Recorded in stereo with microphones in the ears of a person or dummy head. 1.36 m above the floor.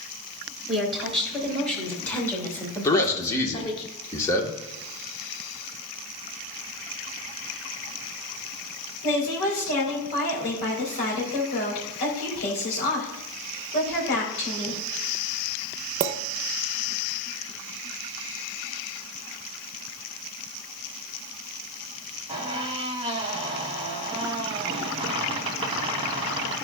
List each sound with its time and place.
0.7 s a woman speaking: 5° right (ahead or behind), 3.5 m; by 3.9 s 30° left (ahead or behind), 2 m
2.9 s a man speaking: 15° left (ahead or behind), 1.5 m
9.0 s a woman speaking: 60° left (ahead or behind), 4 m
16.0 s a clink: 40° right (ahead or behind), 0.9 m
22.3 s a squeak: 30° right (ahead or behind), 1.8 m